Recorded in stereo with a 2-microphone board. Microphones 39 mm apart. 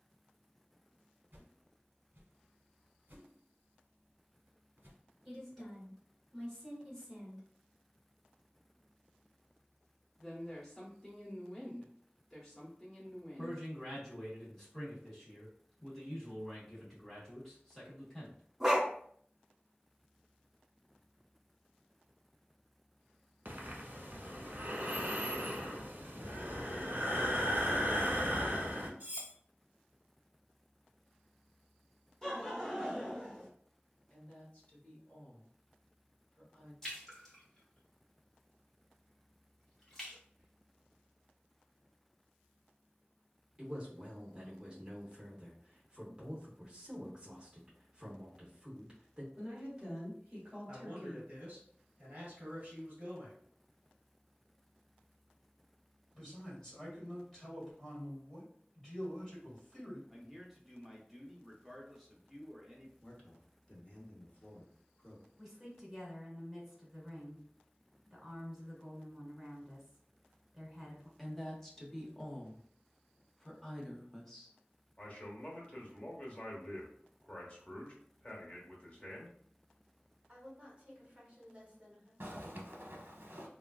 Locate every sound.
1.3 s a whoosh: 60° right (ahead or behind), 1.0 m
5.2 s a woman speaking: 5° left (ahead or behind), 1.7 m
10.2 s a woman speaking: 10° left (ahead or behind), 0.8 m
13.4 s a man speaking: 15° left (ahead or behind), 1.1 m
18.6 s a dog barking: 10° right (ahead or behind), 0.7 m
23.4 s breathing: 60° right (ahead or behind), 0.8 m
29.0 s cutlery clinking: 55° right (ahead or behind), 1.0 m
32.2 s laughter: 15° left (ahead or behind), 0.9 m
34.1 s a woman speaking: 40° left (ahead or behind), 1.4 m
36.8 s a splash: 10° left (ahead or behind), 1.0 m
40.4 s whispering: 30° right (ahead or behind), 1.0 m
43.6 s a man speaking: 25° right (ahead or behind), 0.8 m
49.4 s a woman speaking: 20° right (ahead or behind), 1.5 m
50.7 s a man speaking: 40° right (ahead or behind), 1.4 m
56.1 s a man speaking: 10° left (ahead or behind), 1.9 m
60.1 s a man speaking: centre (ahead or behind), 0.7 m
63.0 s a man speaking: 35° left (ahead or behind), 0.8 m
65.4 s a woman speaking: 10° right (ahead or behind), 1.0 m
71.2 s a woman speaking: 10° left (ahead or behind), 0.7 m
75.0 s a man speaking: 30° left (ahead or behind), 0.9 m
80.3 s a woman speaking: 35° right (ahead or behind), 1.4 m
82.2 s a zipper: 75° right (ahead or behind), 0.5 m